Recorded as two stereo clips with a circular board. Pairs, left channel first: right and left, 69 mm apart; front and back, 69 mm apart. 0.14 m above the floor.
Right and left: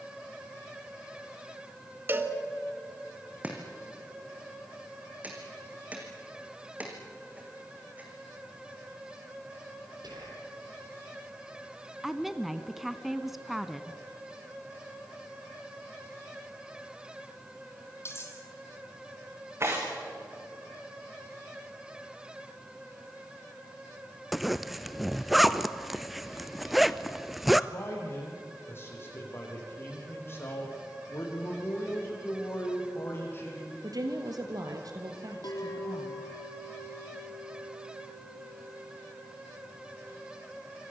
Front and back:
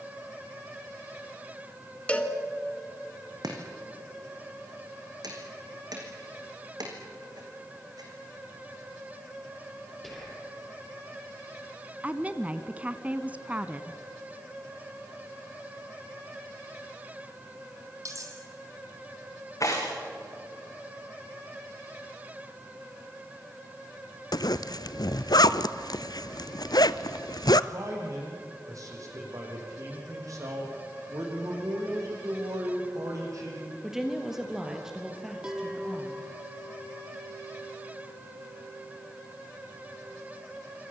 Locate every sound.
2.1 s a cowbell: 60° left, 1.5 m
3.4 s chopping: 160° left, 4 m
10.0 s whispering: 85° left, 5.5 m
12.0 s a woman speaking: 170° left, 1.1 m
18.1 s cutlery clinking: 140° right, 3 m
19.6 s tearing paper: 40° left, 4.5 m
24.3 s a zipper: straight ahead, 0.6 m
27.7 s a man speaking: 145° right, 7 m
33.8 s a woman speaking: 95° left, 3 m
35.4 s a clink: 110° right, 2.5 m